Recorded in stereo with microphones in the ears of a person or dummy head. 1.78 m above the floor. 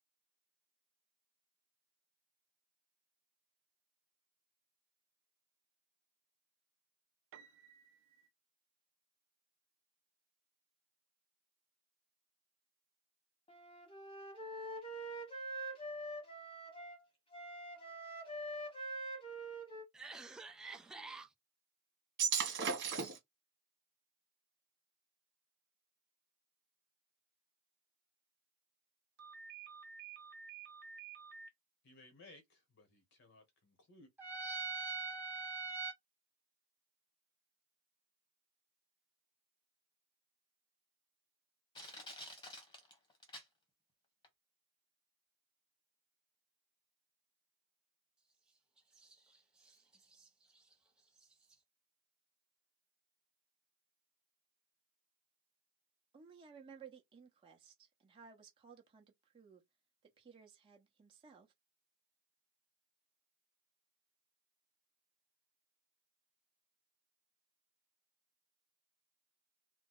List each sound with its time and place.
7.3 s a piano: 60° right (ahead or behind), 0.6 m
13.5 s a flute: 25° left (ahead or behind), 1.0 m
19.9 s a cough: 5° right (ahead or behind), 0.6 m
22.2 s breaking glass: 55° right (ahead or behind), 1.7 m
29.2 s a ringtone: 55° right (ahead or behind), 1.5 m
31.8 s a man speaking: 60° left (ahead or behind), 1.1 m
34.2 s a trumpet: 15° right (ahead or behind), 1.1 m
41.8 s crushing: 25° left (ahead or behind), 1.1 m
48.2 s whispering: 5° right (ahead or behind), 1.1 m
56.1 s a woman speaking: 30° right (ahead or behind), 1.1 m